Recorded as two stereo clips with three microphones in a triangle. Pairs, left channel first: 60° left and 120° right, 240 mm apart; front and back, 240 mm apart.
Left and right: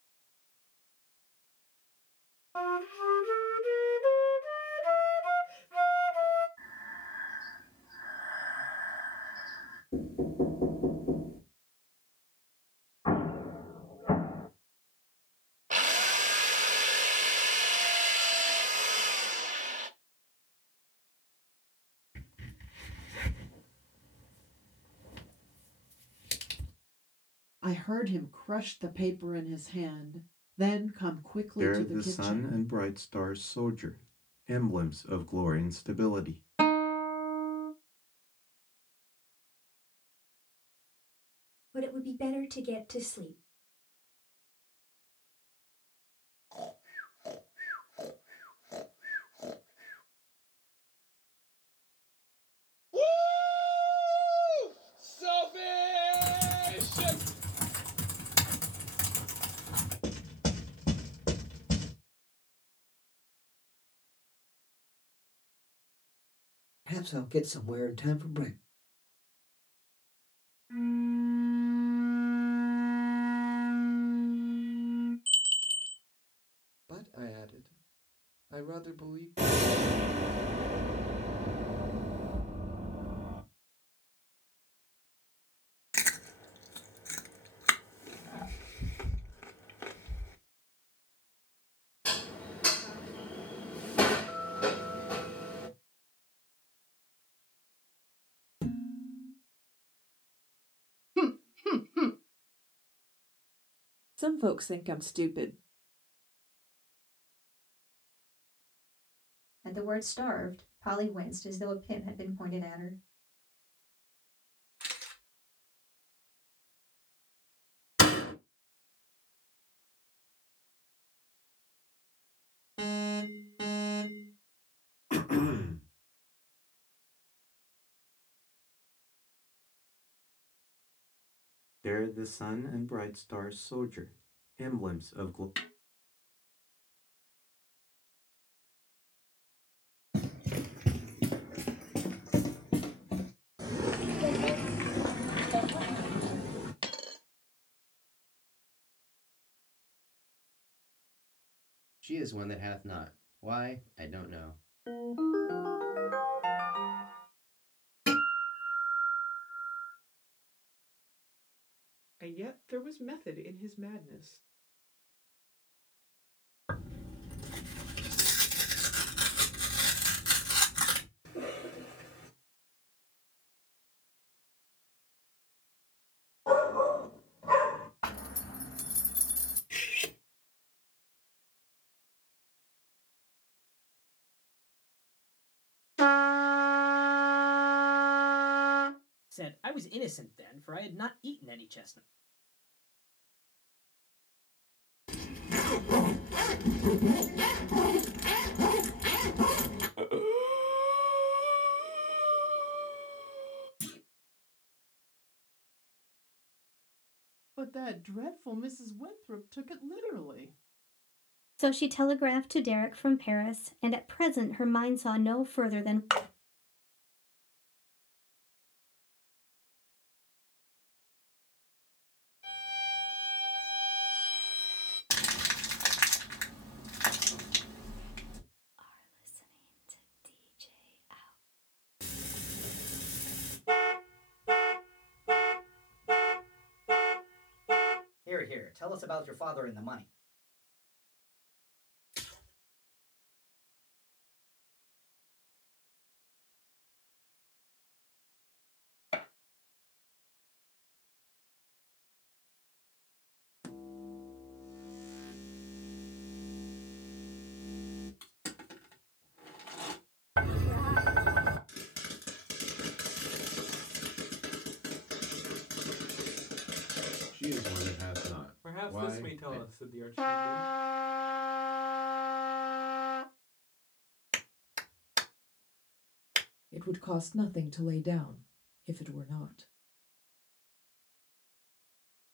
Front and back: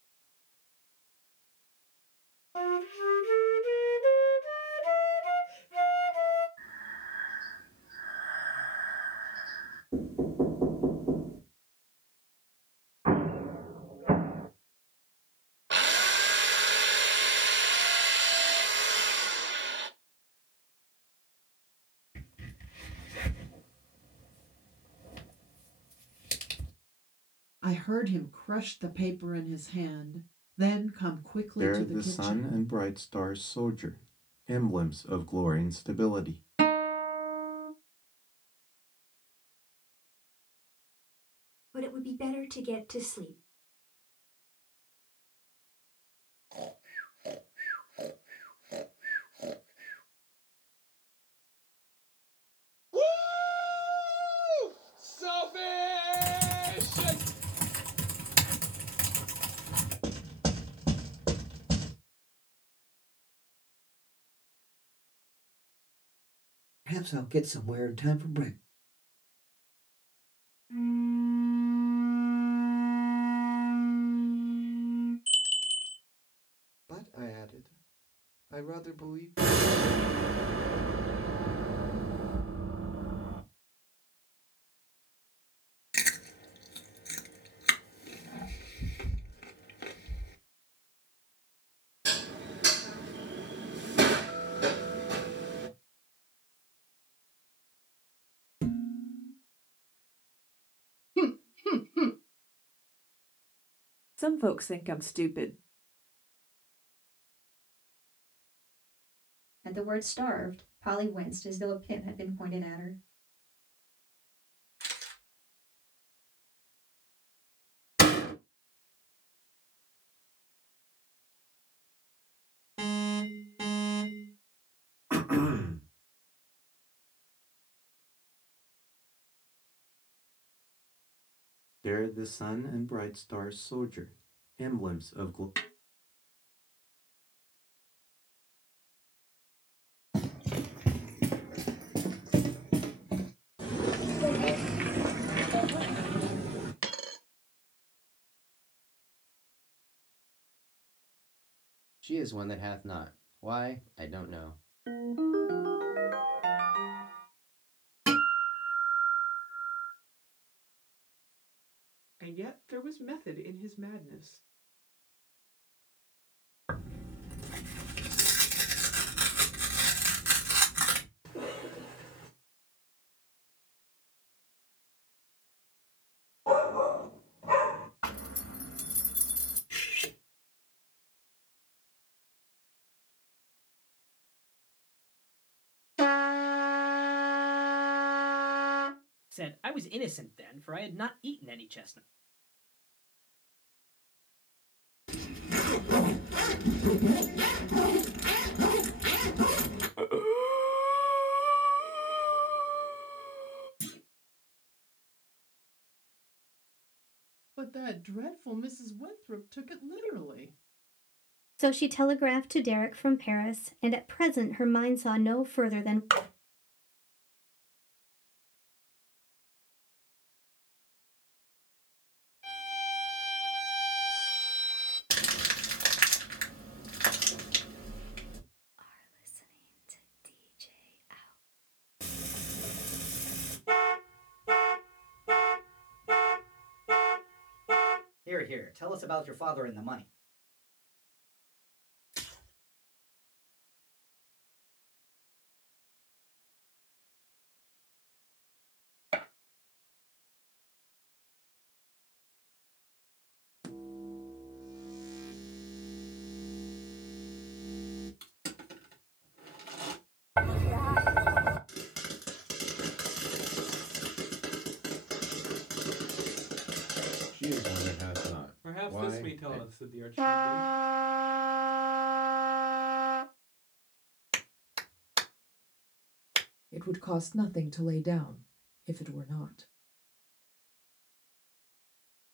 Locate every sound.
2.5 s a flute: 15° right, 1.0 m
6.6 s breathing: 135° left, 1.8 m
9.9 s knocking: 100° left, 1.3 m
13.1 s an explosion: 125° left, 0.5 m
15.7 s a drill: 165° right, 0.5 m
22.1 s a crack: 45° left, 1.6 m
27.6 s a woman speaking: straight behind, 1.1 m
31.6 s a man speaking: 60° left, 0.9 m
36.6 s a guitar: 140° left, 1.4 m
41.7 s a woman speaking: 95° left, 2.5 m
46.5 s snoring: 135° left, 0.6 m
52.9 s a shout: 110° left, 2.5 m
56.1 s typing on a keyboard: 135° left, 1.5 m
60.0 s knocking: 115° left, 1.8 m
66.9 s a man speaking: 125° left, 1.4 m
70.7 s a flute: 30° right, 0.7 m
75.3 s a bell: 55° right, 0.7 m
76.9 s a man speaking: 65° right, 0.8 m
79.4 s a whoosh: 175° right, 0.6 m
85.9 s chewing: 15° right, 0.6 m
92.0 s dishes clattering: 145° left, 0.7 m
98.6 s dishes clattering: 125° left, 1.3 m
101.2 s laughter: 35° right, 0.6 m
104.2 s a woman speaking: 75° right, 0.6 m
109.6 s a woman speaking: 135° left, 2 m
114.8 s a camera shutter: 160° left, 1.5 m
118.0 s a door slam: 45° left, 1.3 m
122.8 s an alarm: 125° left, 2.5 m
125.1 s throat clearing: 105° left, 1.6 m
131.8 s a man speaking: straight ahead, 0.9 m
135.6 s a snare drum: 80° left, 1.1 m
140.1 s running footsteps: 90° right, 1.0 m; by 143.3 s 115° left, 1.0 m
143.6 s footsteps: 55° right, 0.8 m; by 146.7 s 120° left, 1.4 m
146.8 s a dropped coin: 175° left, 0.7 m
152.0 s a man speaking: 125° right, 0.8 m
154.9 s a ringtone: 140° left, 0.7 m
158.1 s a guitar: 100° left, 2.5 m
162.2 s a woman speaking: 150° left, 1.9 m
166.7 s tearing paper: 110° left, 1.2 m
171.2 s a cough: 90° left, 1.7 m
176.5 s a shout: 20° left, 1.3 m
178.0 s a zipper: 10° left, 1.0 m
179.7 s cutlery clinking: straight ahead, 0.5 m
186.0 s a trumpet: 40° left, 1.4 m
189.3 s a man speaking: 105° left, 0.6 m
195.1 s a zipper: 10° left, 0.9 m
200.0 s breathing: 75° right, 0.6 m
203.8 s a clunk: 30° left, 0.7 m
207.6 s a woman speaking: 170° left, 1.0 m
211.6 s a woman speaking: 20° left, 0.6 m
216.1 s a splash: 155° left, 1.0 m
222.4 s a violin: 120° left, 2.5 m
225.1 s crumpling: 135° left, 2 m
228.8 s whispering: 170° right, 0.7 m
232.0 s frying: 50° left, 1.6 m
233.7 s an alarm: 120° left, 2 m
238.3 s a man speaking: 130° left, 2 m
242.1 s a splash: 70° left, 1.4 m
249.1 s a gunshot: 120° left, 0.8 m
253.6 s a microwave: 125° left, 0.9 m
258.2 s crushing: 140° left, 1.5 m
260.4 s tapping: 100° right, 0.6 m
261.7 s a pop: 90° left, 1.9 m
267.3 s a man speaking: 150° left, 1.9 m
268.6 s a man speaking: 140° left, 2 m
270.2 s a trumpet: 145° left, 0.5 m
274.3 s a clap: 140° right, 0.6 m
276.7 s a woman speaking: 50° left, 0.7 m